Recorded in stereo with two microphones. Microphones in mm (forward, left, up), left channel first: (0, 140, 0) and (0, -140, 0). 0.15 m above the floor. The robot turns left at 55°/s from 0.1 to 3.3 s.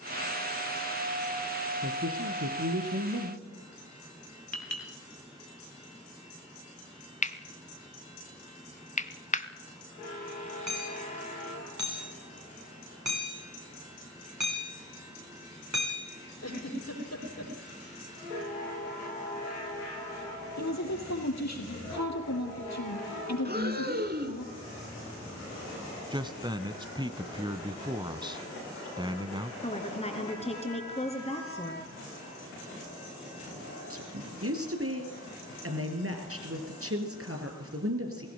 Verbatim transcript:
Satu satu tulis saja. It was as if someone tissue part of the monthly journal and it was as if Just then its peak appeared before us, standing out. Oh, what can I undertake to make clothes of that sort? It used to be, and they matched with the chintz cover of the window seat.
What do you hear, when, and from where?
1.8 s a man speaking: 45° right, 2.5 m; by 3.4 s 125° right, 2.5 m
4.5 s a clink: 65° left (ahead or behind), 2.5 m
7.2 s cutlery clinking: 25° left (ahead or behind), 0.7 m
10.7 s hammering: 85° right, 6 m
16.4 s a giggle: 60° left (ahead or behind), 5 m
20.6 s a woman speaking: 70° left (ahead or behind), 3.5 m
23.4 s breathing: 35° right (ahead or behind), 1.4 m
26.1 s a man speaking: 15° right (ahead or behind), 1.0 m
29.6 s a woman speaking: 25° left (ahead or behind), 2.5 m
33.9 s a woman speaking: 50° right (ahead or behind), 3.5 m